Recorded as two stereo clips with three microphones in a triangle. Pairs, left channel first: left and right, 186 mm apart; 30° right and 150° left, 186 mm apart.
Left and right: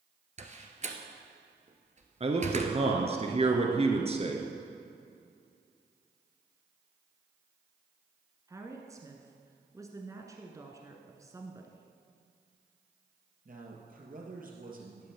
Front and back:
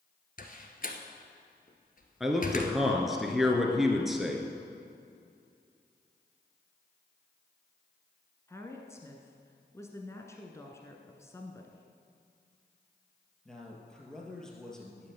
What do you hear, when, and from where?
0.4 s a door slam: 50° right, 1.3 m
2.2 s a man speaking: 120° right, 1.6 m
8.5 s a woman speaking: 65° right, 1.1 m
13.4 s a man speaking: 115° right, 2.5 m